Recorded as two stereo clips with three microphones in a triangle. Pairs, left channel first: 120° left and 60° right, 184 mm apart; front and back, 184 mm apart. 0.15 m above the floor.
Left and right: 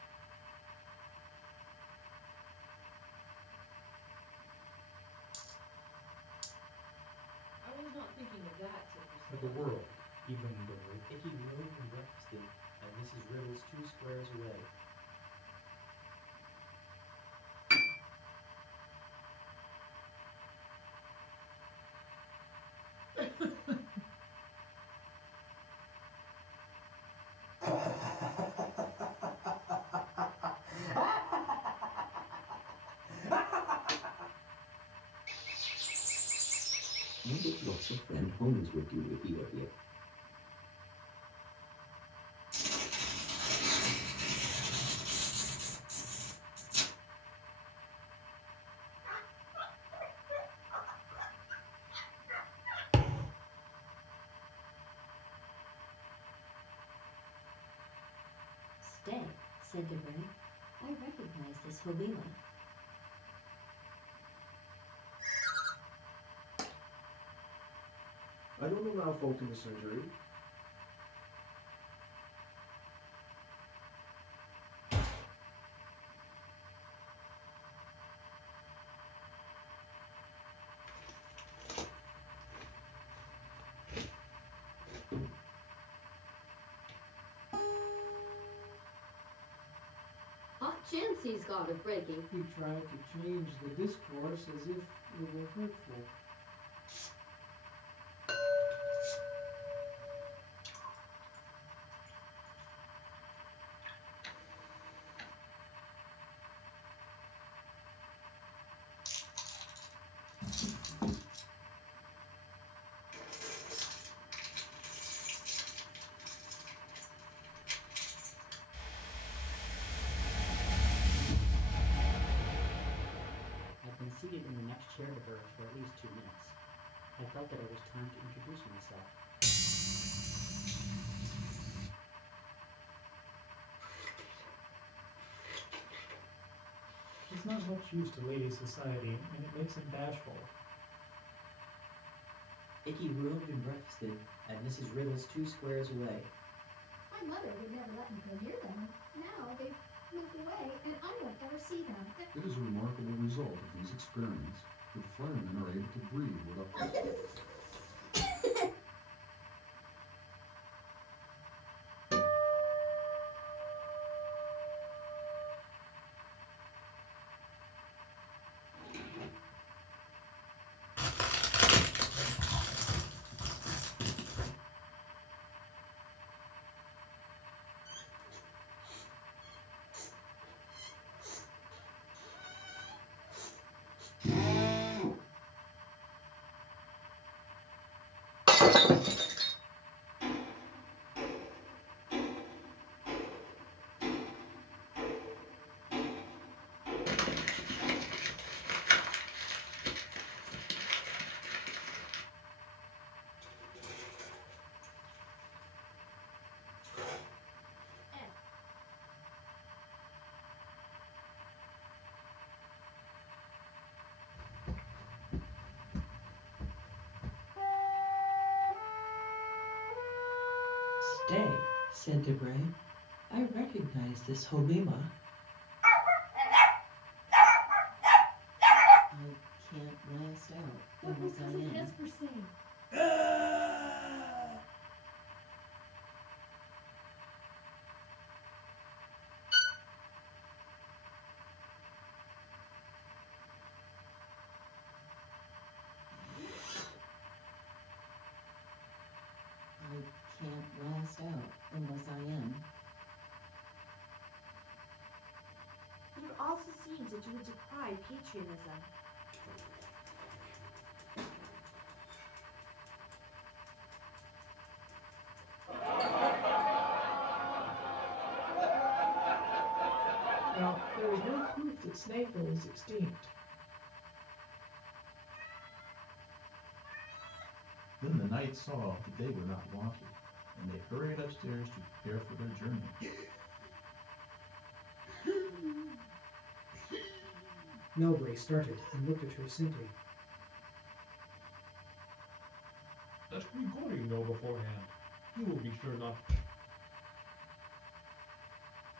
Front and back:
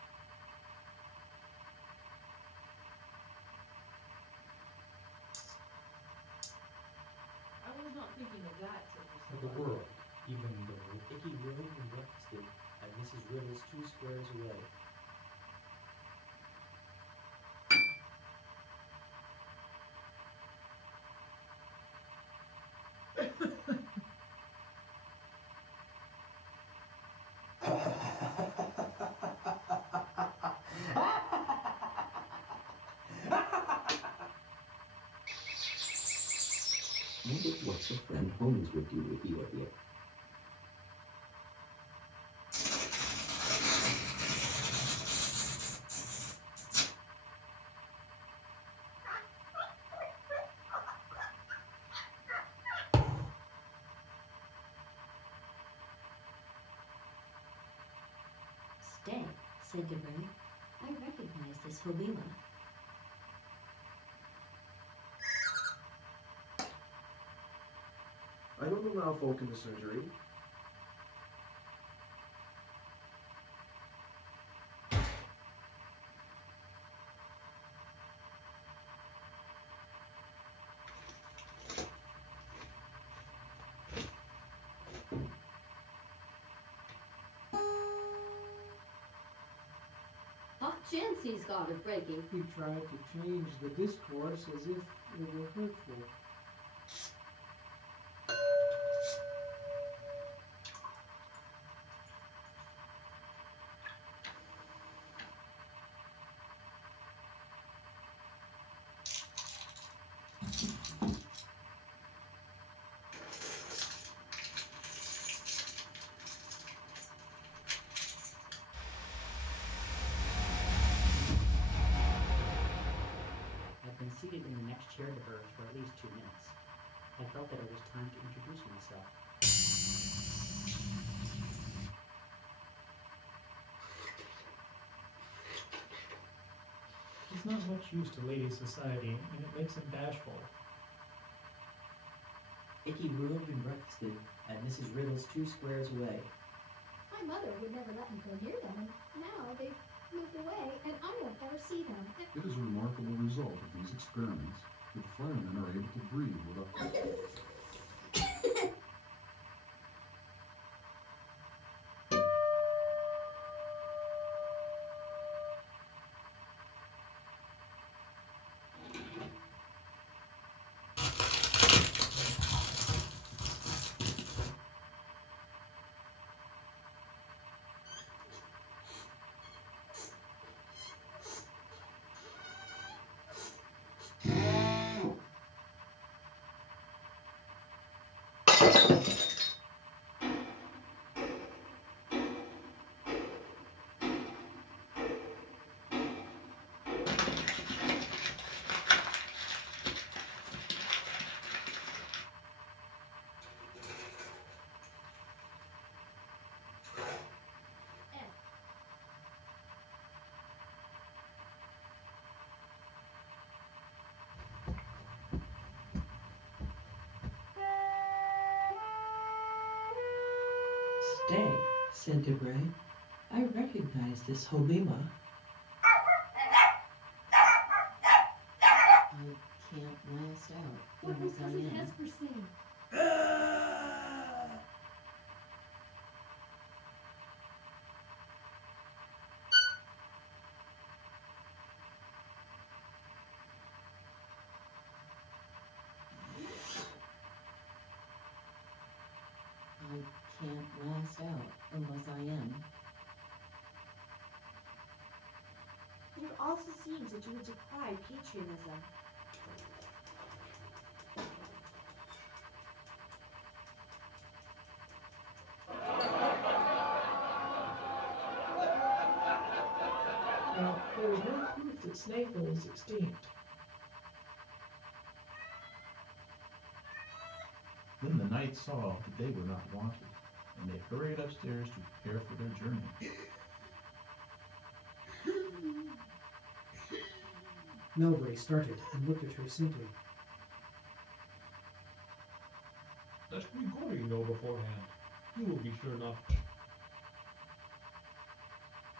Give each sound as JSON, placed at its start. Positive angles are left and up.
{"t": 5.3, "sound": "a dropped coin", "azimuth_deg": -115, "distance_m": 0.5}
{"t": 7.6, "sound": "a woman speaking", "azimuth_deg": -75, "distance_m": 1.3}
{"t": 9.3, "sound": "a man speaking", "azimuth_deg": 35, "distance_m": 1.2}
{"t": 11.1, "sound": "a man speaking", "azimuth_deg": -165, "distance_m": 1.3}
{"t": 17.7, "sound": "a piano", "azimuth_deg": -130, "distance_m": 0.8}
{"t": 23.1, "sound": "a giggle", "azimuth_deg": -50, "distance_m": 0.6}
{"t": 27.6, "sound": "laughter", "azimuth_deg": -100, "distance_m": 1.3}
{"t": 33.9, "sound": "a snare drum", "azimuth_deg": -70, "distance_m": 1.9}
{"t": 35.3, "sound": "a bird", "azimuth_deg": 170, "distance_m": 0.5}
{"t": 37.2, "sound": "a man speaking", "azimuth_deg": 140, "distance_m": 1.5}
{"t": 42.5, "sound": "tearing paper", "azimuth_deg": -60, "distance_m": 1.2}
{"t": 49.0, "sound": "a squeak", "azimuth_deg": 85, "distance_m": 1.3}
{"t": 52.9, "sound": "a thud", "azimuth_deg": -110, "distance_m": 0.5}
{"t": 58.8, "sound": "a woman speaking", "azimuth_deg": 90, "distance_m": 1.3}
{"t": 65.2, "sound": "a ringtone", "azimuth_deg": -5, "distance_m": 1.5}
{"t": 66.6, "sound": "tapping", "azimuth_deg": -15, "distance_m": 0.9}
{"t": 68.6, "sound": "a man speaking", "azimuth_deg": -80, "distance_m": 1.5}
{"t": 74.9, "sound": "a gunshot", "azimuth_deg": 130, "distance_m": 1.9}
{"t": 80.9, "sound": "footsteps", "azimuth_deg": 165, "distance_m": 1.5}
{"t": 85.1, "sound": "a cupboard door", "azimuth_deg": -110, "distance_m": 0.7}
{"t": 87.5, "sound": "a guitar", "azimuth_deg": 15, "distance_m": 1.3}
{"t": 90.6, "sound": "a woman speaking", "azimuth_deg": 0, "distance_m": 1.6}
{"t": 92.3, "sound": "a man speaking", "azimuth_deg": 120, "distance_m": 2.0}
{"t": 96.9, "sound": "tearing paper", "azimuth_deg": 95, "distance_m": 0.8}
{"t": 98.3, "sound": "a chime", "azimuth_deg": -140, "distance_m": 0.9}
{"t": 100.6, "sound": "a splash", "azimuth_deg": 105, "distance_m": 2.0}
{"t": 104.2, "sound": "ticking", "azimuth_deg": 30, "distance_m": 0.6}
{"t": 109.0, "sound": "chewing", "azimuth_deg": -170, "distance_m": 0.9}
{"t": 110.4, "sound": "a drawer", "azimuth_deg": 175, "distance_m": 0.5}
{"t": 113.1, "sound": "keys jangling", "azimuth_deg": 105, "distance_m": 1.7}
{"t": 118.7, "sound": "a whoosh", "azimuth_deg": 115, "distance_m": 1.2}
{"t": 123.8, "sound": "a man speaking", "azimuth_deg": -90, "distance_m": 1.3}
{"t": 129.4, "sound": "a chime", "azimuth_deg": -40, "distance_m": 0.5}
{"t": 133.8, "sound": "scissors", "azimuth_deg": 165, "distance_m": 1.8}
{"t": 137.3, "sound": "a man speaking", "azimuth_deg": -90, "distance_m": 1.2}
{"t": 142.8, "sound": "a man speaking", "azimuth_deg": -60, "distance_m": 1.5}
{"t": 147.1, "sound": "a woman speaking", "azimuth_deg": -120, "distance_m": 1.4}
{"t": 152.3, "sound": "a man speaking", "azimuth_deg": -65, "distance_m": 1.3}
{"t": 156.7, "sound": "a cough", "azimuth_deg": -15, "distance_m": 1.1}
{"t": 162.1, "sound": "a guitar", "azimuth_deg": 10, "distance_m": 1.3}
{"t": 168.7, "sound": "a drawer", "azimuth_deg": -95, "distance_m": 0.8}
{"t": 171.0, "sound": "a crack", "azimuth_deg": 45, "distance_m": 0.6}
{"t": 177.8, "sound": "a squeak", "azimuth_deg": -65, "distance_m": 1.1}
{"t": 184.2, "sound": "a drill", "azimuth_deg": 160, "distance_m": 1.7}
{"t": 188.5, "sound": "breaking glass", "azimuth_deg": -15, "distance_m": 0.6}
{"t": 190.2, "sound": "ticking", "azimuth_deg": -70, "distance_m": 1.8}
{"t": 197.1, "sound": "crumpling", "azimuth_deg": -60, "distance_m": 0.7}
{"t": 203.4, "sound": "cutlery clinking", "azimuth_deg": 5, "distance_m": 1.7}
{"t": 208.1, "sound": "a woman speaking", "azimuth_deg": 155, "distance_m": 1.4}
{"t": 214.3, "sound": "footsteps", "azimuth_deg": 85, "distance_m": 1.0}
{"t": 217.6, "sound": "a flute", "azimuth_deg": 180, "distance_m": 0.8}
{"t": 221.0, "sound": "a woman speaking", "azimuth_deg": 150, "distance_m": 1.9}
{"t": 225.8, "sound": "a dog barking", "azimuth_deg": -25, "distance_m": 0.9}
{"t": 229.1, "sound": "a woman speaking", "azimuth_deg": -25, "distance_m": 1.5}
{"t": 231.0, "sound": "a woman speaking", "azimuth_deg": 150, "distance_m": 1.5}
{"t": 232.9, "sound": "a shout", "azimuth_deg": 110, "distance_m": 2.0}
{"t": 239.5, "sound": "a violin", "azimuth_deg": -135, "distance_m": 0.5}
{"t": 246.1, "sound": "a zipper", "azimuth_deg": 155, "distance_m": 1.3}
{"t": 249.8, "sound": "a woman speaking", "azimuth_deg": 70, "distance_m": 1.1}
{"t": 256.2, "sound": "a woman speaking", "azimuth_deg": 20, "distance_m": 1.2}
{"t": 259.3, "sound": "scissors", "azimuth_deg": -65, "distance_m": 1.3}
{"t": 265.7, "sound": "laughter", "azimuth_deg": -30, "distance_m": 1.9}
{"t": 270.5, "sound": "a woman speaking", "azimuth_deg": 20, "distance_m": 1.5}
{"t": 275.3, "sound": "a cat meowing", "azimuth_deg": 5, "distance_m": 1.5}
{"t": 278.0, "sound": "a man speaking", "azimuth_deg": -105, "distance_m": 1.8}
{"t": 283.0, "sound": "a gasp", "azimuth_deg": 165, "distance_m": 1.7}
{"t": 287.9, "sound": "a man speaking", "azimuth_deg": 115, "distance_m": 1.9}
{"t": 293.3, "sound": "a man speaking", "azimuth_deg": 30, "distance_m": 1.7}
{"t": 296.3, "sound": "a door slam", "azimuth_deg": -150, "distance_m": 1.2}